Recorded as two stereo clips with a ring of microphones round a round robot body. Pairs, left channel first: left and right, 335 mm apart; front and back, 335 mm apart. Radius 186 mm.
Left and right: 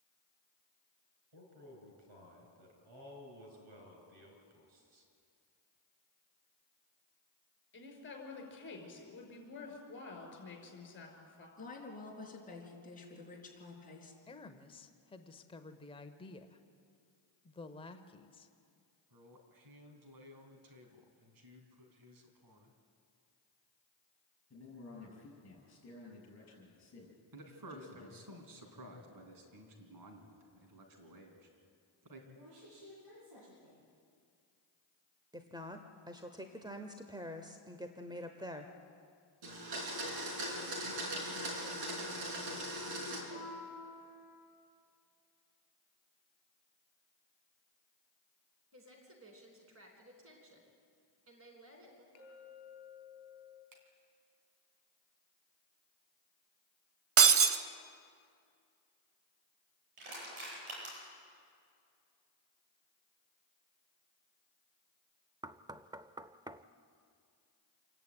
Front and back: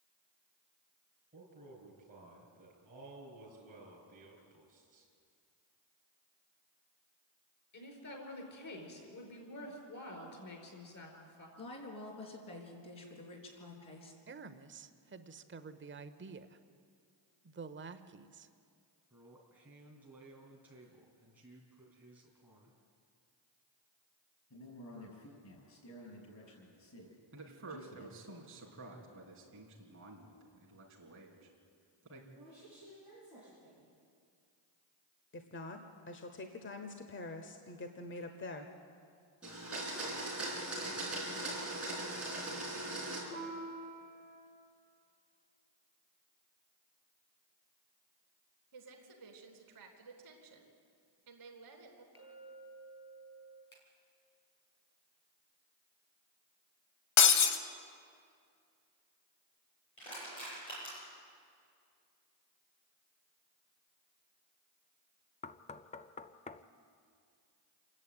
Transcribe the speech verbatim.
Horgrove replied that all was well at the outposts. And if that were the case, it would be worthwhile to make some sacrifice. Line a well-buttered baking dish with a rich pie paste. Aramis had discovered the idea. The lackeys. Her hand lay on the table, and Jude put his upon it. The men were on their feet now, staring in the direction of the city. And at first I was somewhat surprised by this ancient monument of intellectual age. But I... Why should she have done such a thing? If not, I shall take the diamonds to Paris and get them made up there. His exhibitions attracted attention, and they led it.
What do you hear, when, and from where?
1.3 s a man speaking: 105° right, 4.5 m
7.7 s a woman speaking: 35° left, 5.5 m
11.6 s a woman speaking: 25° left, 4.5 m
14.3 s a woman speaking: 155° left, 1.0 m
19.1 s a man speaking: 95° right, 3.5 m
24.5 s a man speaking: 40° left, 6.5 m
27.3 s a man speaking: 125° right, 3.5 m
32.3 s a woman speaking: 65° right, 9.5 m
35.3 s a woman speaking: 20° right, 1.1 m
39.4 s a blender: 95° right, 5 m
43.3 s a piano: 75° right, 9 m
48.7 s a woman speaking: 145° right, 3.5 m
52.1 s a clink: 50° left, 4.5 m
53.7 s a finger snap: 60° right, 3 m
57.2 s breaking glass: 45° right, 1.0 m
60.0 s crushing: 75° right, 10 m
65.4 s knocking: 30° right, 0.6 m